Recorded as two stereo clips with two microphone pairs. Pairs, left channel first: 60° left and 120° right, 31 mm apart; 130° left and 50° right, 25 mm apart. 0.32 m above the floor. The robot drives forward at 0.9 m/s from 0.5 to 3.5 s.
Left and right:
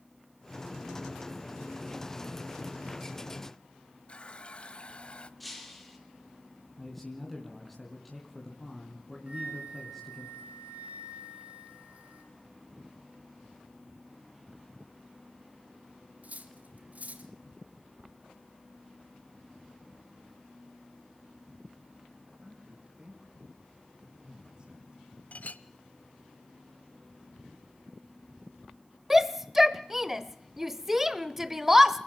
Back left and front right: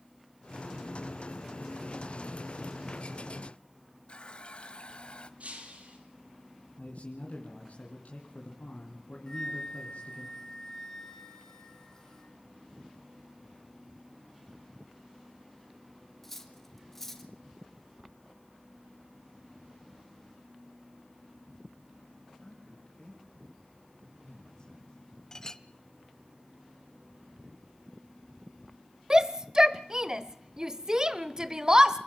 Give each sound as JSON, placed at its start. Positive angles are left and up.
{"t": 4.1, "sound": "a running tap", "azimuth_deg": 105, "distance_m": 1.3}
{"t": 5.4, "sound": "breaking glass", "azimuth_deg": -25, "distance_m": 6.0}
{"t": 6.8, "sound": "a man speaking", "azimuth_deg": 150, "distance_m": 3.5}
{"t": 9.3, "sound": "a flute", "azimuth_deg": -165, "distance_m": 4.0}
{"t": 16.2, "sound": "cutlery clinking", "azimuth_deg": -150, "distance_m": 3.0}
{"t": 22.4, "sound": "a man speaking", "azimuth_deg": -175, "distance_m": 7.5}
{"t": 25.3, "sound": "a clink", "azimuth_deg": 70, "distance_m": 1.1}
{"t": 29.1, "sound": "a shout", "azimuth_deg": -55, "distance_m": 1.1}